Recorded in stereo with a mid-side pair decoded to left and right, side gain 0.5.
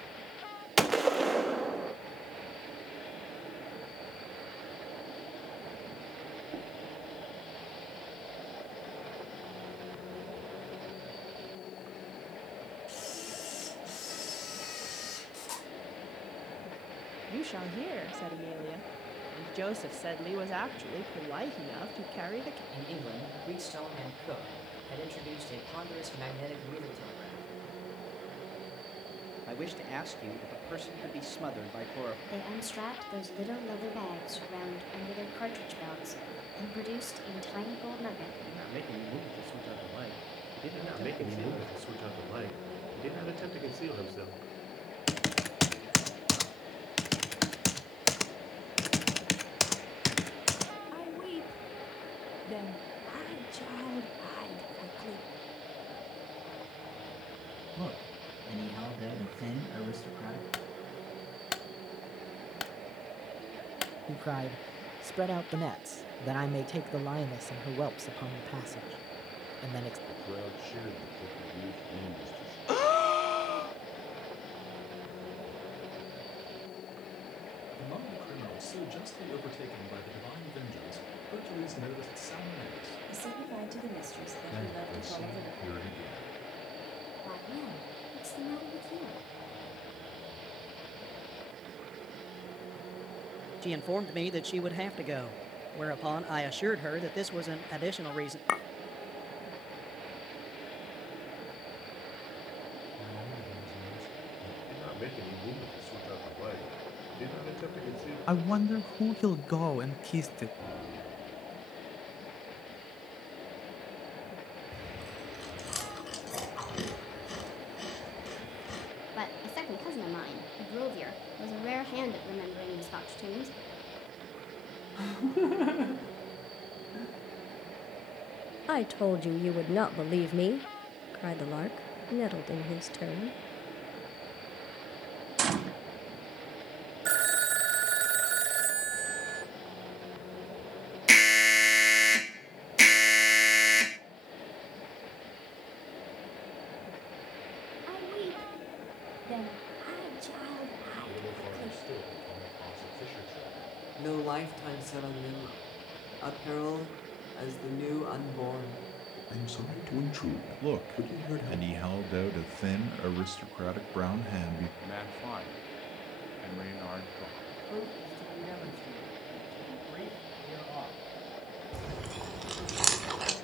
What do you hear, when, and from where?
0.8 s a gunshot: 20° right, 1.3 m
6.5 s footsteps: 50° right, 5 m
12.9 s a camera shutter: 65° left, 2.5 m
17.3 s a woman speaking: 25° right, 0.9 m
22.7 s a man speaking: 25° right, 4 m
29.5 s a man speaking: 20° right, 1.5 m
32.3 s a woman speaking: 20° left, 2 m
38.4 s a man speaking: 65° right, 1.2 m
40.7 s a man speaking: 50° right, 2.5 m
45.1 s typing on a keyboard: 20° left, 0.8 m
50.9 s a woman speaking: 30° left, 1.9 m
57.8 s a man speaking: 20° right, 6 m
60.5 s a clunk: 40° left, 0.8 m
64.1 s a man speaking: 30° right, 0.7 m
70.1 s a man speaking: 10° left, 3 m
72.7 s a gasp: 65° left, 0.8 m
77.8 s a man speaking: 65° left, 3 m
83.1 s a woman speaking: 60° right, 2.5 m
84.5 s a man speaking: 40° left, 3 m
87.2 s a woman speaking: 55° left, 3.5 m
93.6 s a man speaking: 15° right, 0.6 m
98.5 s a clink: 45° left, 0.5 m
103.0 s a man speaking: 5° left, 3 m
104.6 s a man speaking: 45° left, 4 m
108.3 s a man speaking: 40° left, 0.5 m
110.6 s a piano: 10° right, 3.5 m
114.7 s chewing: 25° left, 4.5 m
119.2 s a woman speaking: 60° left, 1.5 m
125.0 s laughter: 15° left, 2 m
128.7 s a woman speaking: 50° left, 0.8 m
135.4 s a gunshot: 50° right, 1.1 m
137.1 s a phone ringing: 70° right, 1.3 m
141.1 s an alarm: straight ahead, 1.2 m
147.9 s a woman speaking: 65° right, 2 m
151.0 s a man speaking: 60° left, 4.5 m
154.0 s a man speaking: 55° left, 3 m
159.3 s a man speaking: 70° left, 2 m
160.6 s a man speaking: 65° right, 0.9 m
164.8 s a man speaking: 20° left, 1.9 m
167.5 s a man speaking: 15° right, 6 m
171.7 s chewing: 30° right, 1.7 m